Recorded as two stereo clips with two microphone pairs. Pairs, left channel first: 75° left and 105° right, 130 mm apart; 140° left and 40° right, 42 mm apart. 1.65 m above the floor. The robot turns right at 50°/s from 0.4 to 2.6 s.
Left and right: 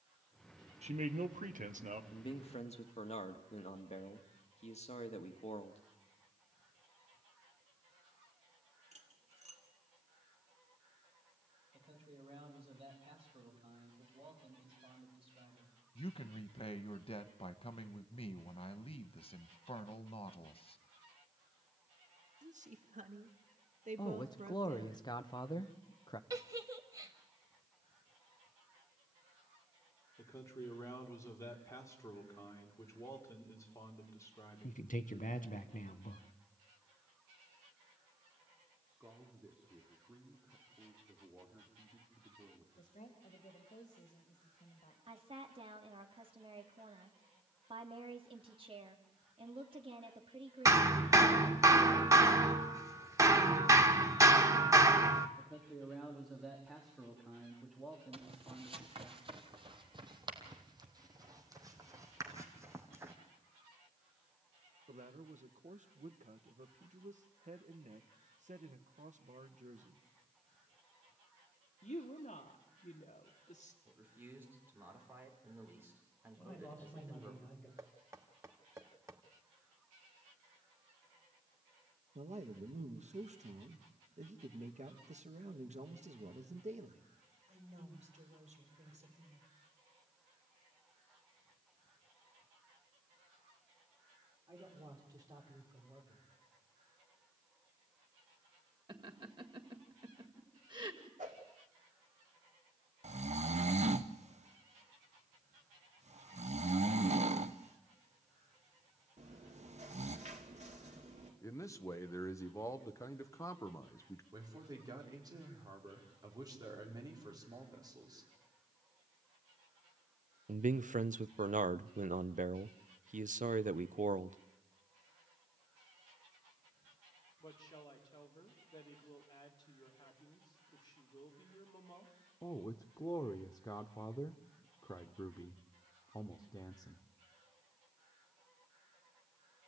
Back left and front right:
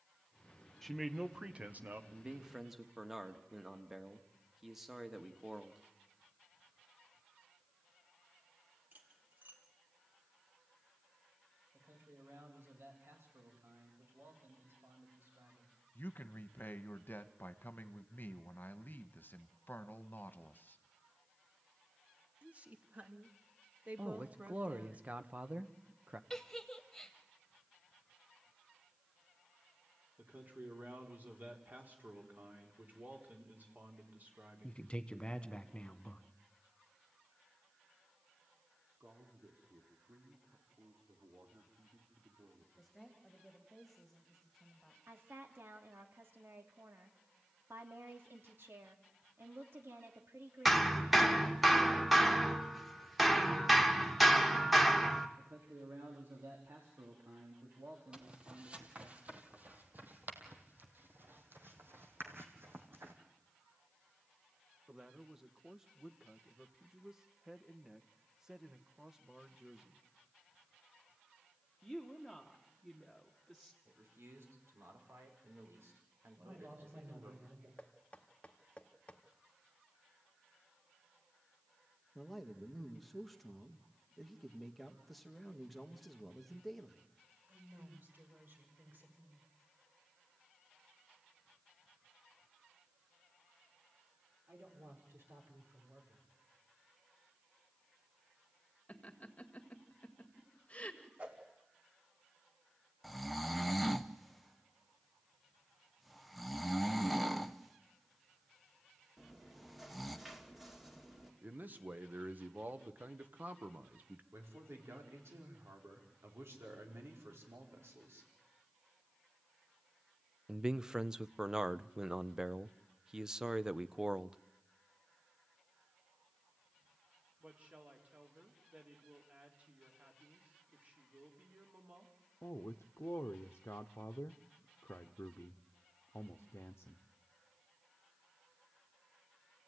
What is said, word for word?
She made no pretense now. I'm being friends with Bernard, went on Beryl. He is sorry that we quarreled. The country around was of that pastoral kind which Walton is fond of describing. You can repay your debt by coming with me when I leave this infernal Nautilus. Is she funny? They oh, both it's glorious, down. Godfather. Cry. The country around was of that pastoral kind which Walton is fond of describing. You can take your badge back now, Buck. Scholars get here three cupfuls of water heated to the boiling. The strength of a given hay season is determined by... I sat down in our customary corner by Mary's empty chair and looked again at the pretty green... The country around was of that pastoral kind which Walton is fond of describing. The latter was a coarse woodcut of a pugilist's head and neck set in a crossbar jersey. You and I, you know, the... It refused to modify it in the least and put it as if it were... The light of the moon was so strong that he could make out the surroundings almost as well as in daylight. I know Mister Rozier thinks of me. I don't want to stop you from working. In this way, there is evolved a kind of compromise. Wherefore they got into the harbor, of which there are many for small vessels. And being friends with Bernard, went on Beryl, he is sorry that we quarreled. But shall I tell her that it will add to your happiness if she will be your mamma? Oh, it's glorious, Godfather, cried Ruby, almost dancing.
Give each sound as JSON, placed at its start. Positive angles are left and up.
{"t": 0.8, "sound": "a man speaking", "azimuth_deg": -135, "distance_m": 1.5}
{"t": 2.1, "sound": "a man speaking", "azimuth_deg": 20, "distance_m": 1.8}
{"t": 8.9, "sound": "cutlery clinking", "azimuth_deg": -75, "distance_m": 2.5}
{"t": 11.7, "sound": "a man speaking", "azimuth_deg": -60, "distance_m": 7.5}
{"t": 15.9, "sound": "a man speaking", "azimuth_deg": 115, "distance_m": 1.2}
{"t": 22.4, "sound": "a woman speaking", "azimuth_deg": -90, "distance_m": 1.9}
{"t": 24.0, "sound": "a man speaking", "azimuth_deg": 20, "distance_m": 1.2}
{"t": 26.3, "sound": "a giggle", "azimuth_deg": -145, "distance_m": 1.7}
{"t": 30.2, "sound": "a man speaking", "azimuth_deg": 10, "distance_m": 4.0}
{"t": 34.6, "sound": "a man speaking", "azimuth_deg": 80, "distance_m": 1.7}
{"t": 38.9, "sound": "a man speaking", "azimuth_deg": -25, "distance_m": 3.5}
{"t": 42.8, "sound": "a woman speaking", "azimuth_deg": 50, "distance_m": 3.0}
{"t": 45.1, "sound": "a woman speaking", "azimuth_deg": -60, "distance_m": 3.0}
{"t": 50.6, "sound": "hammering", "azimuth_deg": -130, "distance_m": 1.3}
{"t": 55.4, "sound": "a man speaking", "azimuth_deg": -15, "distance_m": 3.5}
{"t": 58.1, "sound": "footsteps", "azimuth_deg": -95, "distance_m": 2.5}
{"t": 64.9, "sound": "a man speaking", "azimuth_deg": -115, "distance_m": 1.4}
{"t": 71.8, "sound": "a woman speaking", "azimuth_deg": 45, "distance_m": 1.8}
{"t": 73.8, "sound": "a man speaking", "azimuth_deg": -30, "distance_m": 5.0}
{"t": 76.4, "sound": "a man speaking", "azimuth_deg": 0, "distance_m": 8.5}
{"t": 77.8, "sound": "knocking", "azimuth_deg": -165, "distance_m": 1.7}
{"t": 82.2, "sound": "a man speaking", "azimuth_deg": -130, "distance_m": 1.8}
{"t": 87.5, "sound": "a woman speaking", "azimuth_deg": -75, "distance_m": 6.0}
{"t": 94.5, "sound": "a man speaking", "azimuth_deg": -40, "distance_m": 6.5}
{"t": 98.9, "sound": "laughter", "azimuth_deg": -160, "distance_m": 2.5}
{"t": 101.2, "sound": "a whoosh", "azimuth_deg": -90, "distance_m": 3.0}
{"t": 103.0, "sound": "snoring", "azimuth_deg": -130, "distance_m": 0.9}
{"t": 109.2, "sound": "chewing", "azimuth_deg": -120, "distance_m": 2.5}
{"t": 111.4, "sound": "a man speaking", "azimuth_deg": 10, "distance_m": 1.3}
{"t": 114.3, "sound": "a man speaking", "azimuth_deg": -45, "distance_m": 4.5}
{"t": 120.5, "sound": "a man speaking", "azimuth_deg": -115, "distance_m": 0.7}
{"t": 127.4, "sound": "a woman speaking", "azimuth_deg": 20, "distance_m": 3.5}
{"t": 132.4, "sound": "a man speaking", "azimuth_deg": 140, "distance_m": 0.9}